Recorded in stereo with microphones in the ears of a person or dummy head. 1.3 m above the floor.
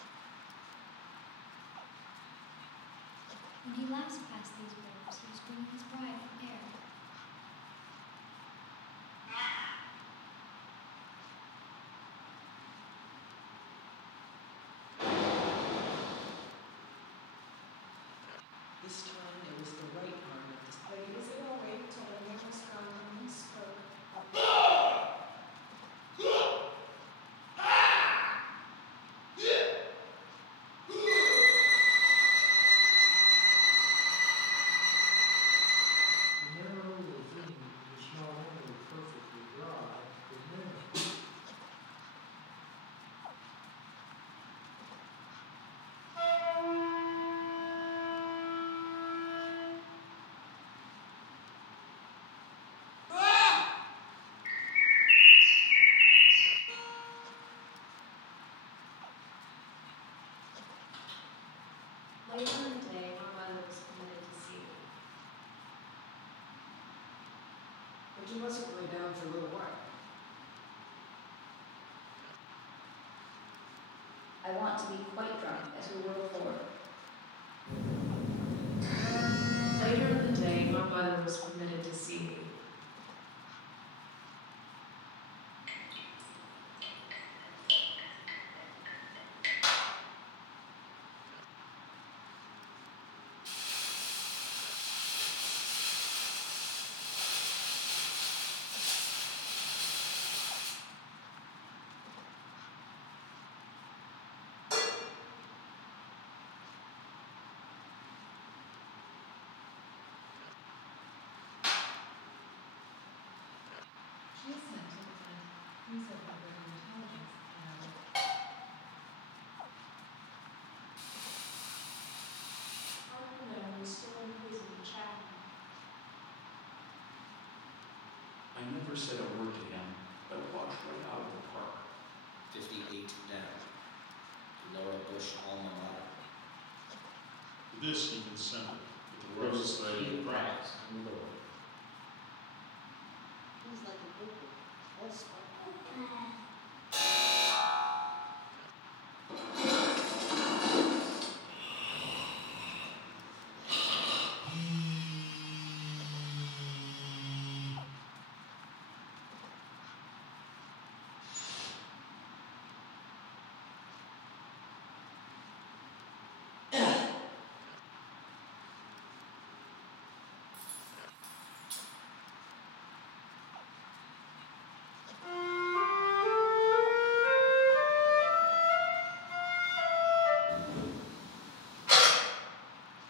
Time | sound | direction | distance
3.6 | a woman speaking | 50° left (ahead or behind) | 0.5 m
9.2 | a cat meowing | 15° left (ahead or behind) | 1.3 m
15.0 | an explosion | 30° right (ahead or behind) | 1.8 m
18.8 | a woman speaking | 55° left (ahead or behind) | 0.7 m
20.9 | a woman speaking | 45° right (ahead or behind) | 1.1 m
24.3 | a scream | 35° left (ahead or behind) | 1.2 m
31.1 | a violin | 10° left (ahead or behind) | 0.7 m
36.4 | a man speaking | 35° right (ahead or behind) | 1.0 m
40.9 | a snare drum | 20° right (ahead or behind) | 1.7 m
46.1 | a flute | 20° right (ahead or behind) | 1.0 m
53.1 | a scream | 45° left (ahead or behind) | 0.5 m
54.5 | a bird | 30° left (ahead or behind) | 0.9 m
56.7 | a guitar | 45° right (ahead or behind) | 0.7 m
60.9 | a microwave | 10° right (ahead or behind) | 1.8 m
62.2 | a woman speaking | 25° right (ahead or behind) | 1.4 m
68.2 | a man speaking | 5° left (ahead or behind) | 0.5 m
74.4 | a woman speaking | 10° right (ahead or behind) | 0.7 m
77.7 | a phone buzzing | 35° right (ahead or behind) | 1.6 m
79.8 | a woman speaking | 45° right (ahead or behind) | 1.9 m
85.7 | dripping | 60° right (ahead or behind) | 0.7 m
89.6 | a clap | 20° left (ahead or behind) | 0.8 m
93.5 | crumpling | 20° right (ahead or behind) | 1.5 m
104.7 | dishes clattering | 45° right (ahead or behind) | 1.9 m
111.6 | a clap | 5° right (ahead or behind) | 0.7 m
114.3 | a woman speaking | 30° left (ahead or behind) | 0.9 m
118.2 | dishes clattering | centre (ahead or behind) | 0.5 m
121.0 | crumpling | 50° left (ahead or behind) | 0.6 m
123.1 | a woman speaking | 30° right (ahead or behind) | 1.4 m
128.5 | a man speaking | 45° right (ahead or behind) | 1.2 m
132.5 | a man speaking | 65° left (ahead or behind) | 0.7 m
137.7 | a man speaking | 30° right (ahead or behind) | 0.5 m
139.4 | a man speaking | 20° right (ahead or behind) | 0.7 m
143.6 | a man speaking | 15° right (ahead or behind) | 0.6 m
145.5 | a child speaking | 25° right (ahead or behind) | 2.0 m
146.9 | an alarm | 5° right (ahead or behind) | 1.3 m
149.3 | crushing | centre (ahead or behind) | 0.5 m
151.4 | snoring | 35° right (ahead or behind) | 0.8 m
154.4 | a phone buzzing | 25° left (ahead or behind) | 1.1 m
161.2 | dripping | 75° left (ahead or behind) | 1.1 m
166.7 | a gasp | 5° right (ahead or behind) | 1.0 m
170.5 | keys jangling | 25° right (ahead or behind) | 0.6 m
175.2 | a flute | centre (ahead or behind) | 1.0 m
180.5 | a camera shutter | 10° right (ahead or behind) | 0.6 m